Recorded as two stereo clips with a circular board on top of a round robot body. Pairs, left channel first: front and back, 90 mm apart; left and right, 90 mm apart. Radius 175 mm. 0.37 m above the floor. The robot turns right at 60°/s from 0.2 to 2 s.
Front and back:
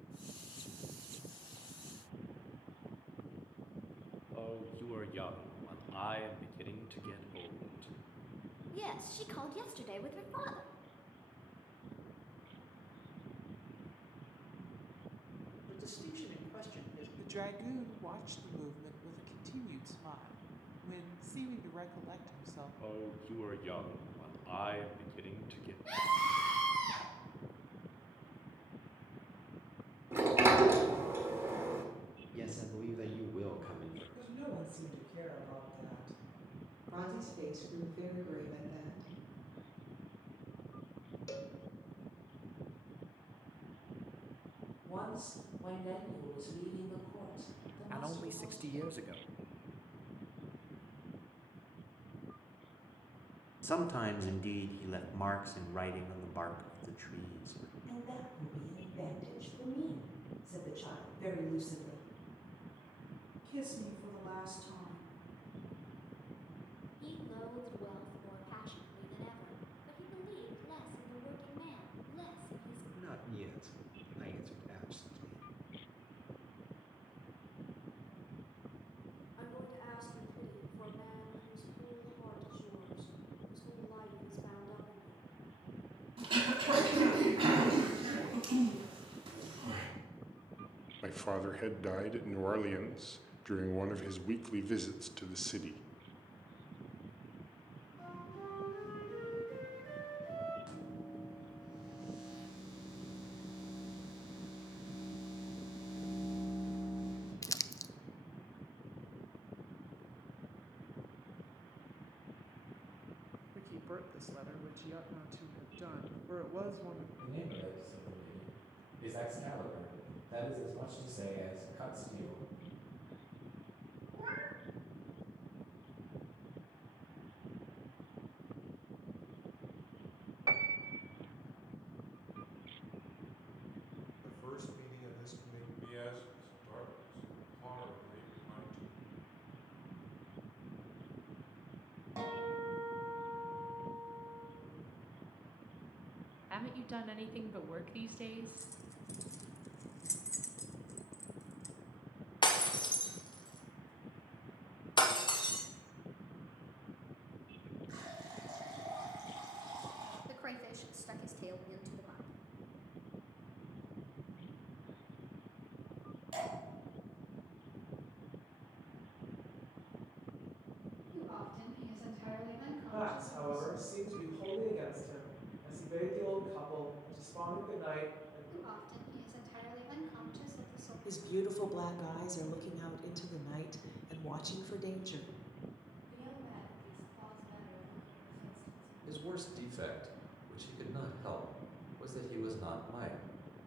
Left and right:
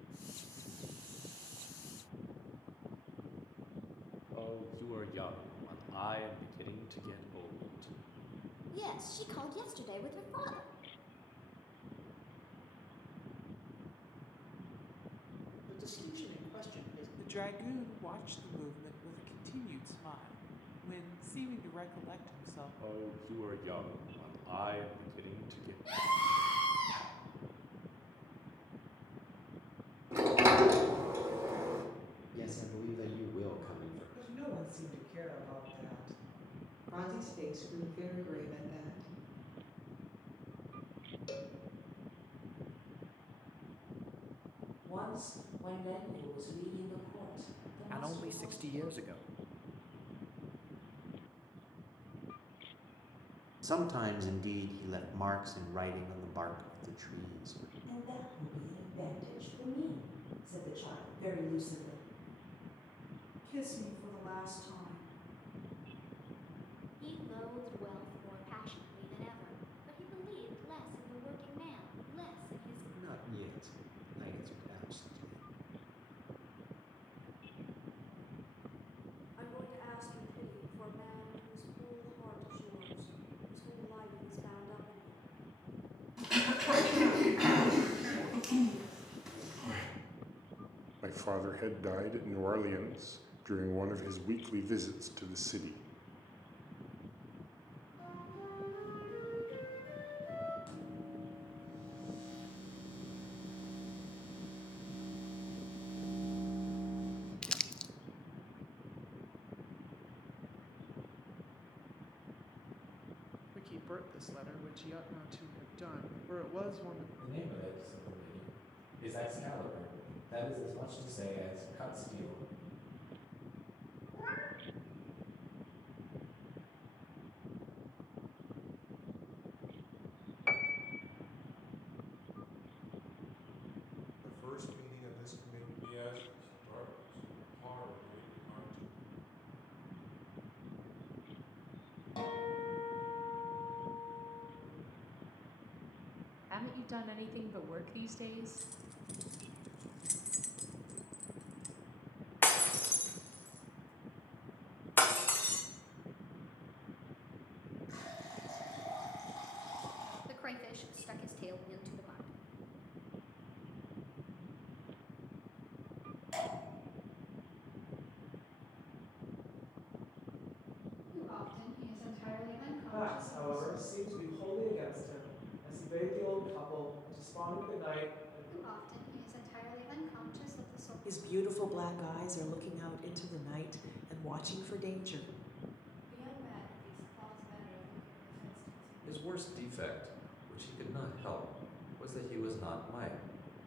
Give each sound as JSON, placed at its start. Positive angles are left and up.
{"t": 4.3, "sound": "a man speaking", "azimuth_deg": 65, "distance_m": 1.0}
{"t": 8.7, "sound": "a woman speaking", "azimuth_deg": 70, "distance_m": 1.3}
{"t": 15.7, "sound": "a man speaking", "azimuth_deg": 55, "distance_m": 2.0}
{"t": 17.2, "sound": "a woman speaking", "azimuth_deg": 140, "distance_m": 1.0}
{"t": 22.8, "sound": "a man speaking", "azimuth_deg": -65, "distance_m": 1.2}
{"t": 25.9, "sound": "a scream", "azimuth_deg": 75, "distance_m": 4.0}
{"t": 30.1, "sound": "a sliding door", "azimuth_deg": -135, "distance_m": 1.6}
{"t": 32.4, "sound": "a man speaking", "azimuth_deg": 105, "distance_m": 1.2}
{"t": 34.1, "sound": "a woman speaking", "azimuth_deg": -170, "distance_m": 5.0}
{"t": 36.9, "sound": "a woman speaking", "azimuth_deg": -170, "distance_m": 2.0}
{"t": 41.3, "sound": "a cowbell", "azimuth_deg": 50, "distance_m": 0.8}
{"t": 44.8, "sound": "a woman speaking", "azimuth_deg": 65, "distance_m": 2.5}
{"t": 47.9, "sound": "a man speaking", "azimuth_deg": -135, "distance_m": 0.8}
{"t": 53.6, "sound": "a man speaking", "azimuth_deg": -55, "distance_m": 1.2}
{"t": 57.9, "sound": "a woman speaking", "azimuth_deg": 55, "distance_m": 3.5}
{"t": 63.5, "sound": "a woman speaking", "azimuth_deg": 155, "distance_m": 5.0}
{"t": 67.0, "sound": "a woman speaking", "azimuth_deg": 15, "distance_m": 1.9}
{"t": 73.0, "sound": "a man speaking", "azimuth_deg": -105, "distance_m": 1.1}
{"t": 79.4, "sound": "a woman speaking", "azimuth_deg": 35, "distance_m": 1.7}
{"t": 86.2, "sound": "throat clearing", "azimuth_deg": -175, "distance_m": 2.0}
{"t": 91.0, "sound": "a man speaking", "azimuth_deg": -85, "distance_m": 0.9}
{"t": 98.0, "sound": "a flute", "azimuth_deg": 95, "distance_m": 3.5}
{"t": 100.7, "sound": "a microwave", "azimuth_deg": 100, "distance_m": 4.0}
{"t": 107.4, "sound": "crumpling", "azimuth_deg": 15, "distance_m": 0.5}
{"t": 113.5, "sound": "a woman speaking", "azimuth_deg": -165, "distance_m": 0.8}
{"t": 117.2, "sound": "a man speaking", "azimuth_deg": 145, "distance_m": 3.0}
{"t": 124.2, "sound": "a cat meowing", "azimuth_deg": 145, "distance_m": 1.2}
{"t": 130.5, "sound": "a piano", "azimuth_deg": 165, "distance_m": 0.8}
{"t": 134.2, "sound": "a man speaking", "azimuth_deg": 40, "distance_m": 1.9}
{"t": 135.8, "sound": "a man speaking", "azimuth_deg": 80, "distance_m": 3.0}
{"t": 142.2, "sound": "a guitar", "azimuth_deg": 120, "distance_m": 2.0}
{"t": 146.5, "sound": "a woman speaking", "azimuth_deg": -115, "distance_m": 1.1}
{"t": 148.6, "sound": "keys jangling", "azimuth_deg": -10, "distance_m": 0.9}
{"t": 152.4, "sound": "breaking glass", "azimuth_deg": 25, "distance_m": 1.2}
{"t": 157.9, "sound": "a running tap", "azimuth_deg": 140, "distance_m": 2.5}
{"t": 160.3, "sound": "a woman speaking", "azimuth_deg": 155, "distance_m": 1.5}
{"t": 166.3, "sound": "dripping", "azimuth_deg": -175, "distance_m": 4.0}
{"t": 171.1, "sound": "a woman speaking", "azimuth_deg": 140, "distance_m": 3.5}
{"t": 172.9, "sound": "a woman speaking", "azimuth_deg": 130, "distance_m": 2.5}
{"t": 178.5, "sound": "a woman speaking", "azimuth_deg": 145, "distance_m": 2.0}
{"t": 181.1, "sound": "a woman speaking", "azimuth_deg": 35, "distance_m": 1.4}
{"t": 186.1, "sound": "a woman speaking", "azimuth_deg": -175, "distance_m": 4.5}
{"t": 189.1, "sound": "a man speaking", "azimuth_deg": 150, "distance_m": 2.0}